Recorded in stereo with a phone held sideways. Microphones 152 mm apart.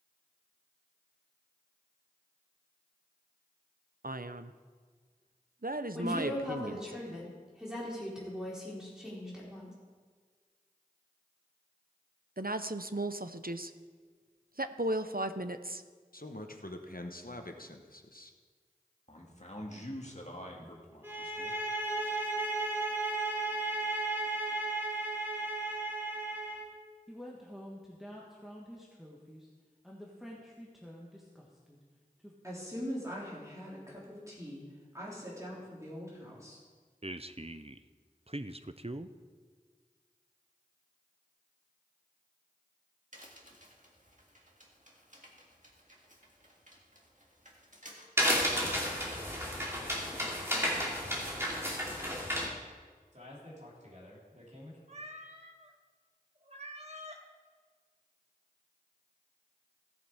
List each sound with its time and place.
4.0 s a man speaking: 70° right (ahead or behind), 0.6 m
6.0 s a woman speaking: 5° right (ahead or behind), 4 m
12.4 s a woman speaking: 75° right (ahead or behind), 0.6 m
16.1 s a man speaking: 75° left (ahead or behind), 1.0 m
19.1 s a man speaking: 50° left (ahead or behind), 1.8 m
21.0 s a violin: 15° right (ahead or behind), 1.5 m
27.1 s a woman speaking: centre (ahead or behind), 1.3 m
32.4 s a woman speaking: 20° right (ahead or behind), 3.5 m
37.0 s a man speaking: 40° right (ahead or behind), 0.5 m
43.1 s a crack: 55° right (ahead or behind), 1.7 m
48.2 s a crack: 15° right (ahead or behind), 2.5 m
53.1 s a man speaking: 50° right (ahead or behind), 3 m
54.9 s a cat meowing: 45° right (ahead or behind), 1.0 m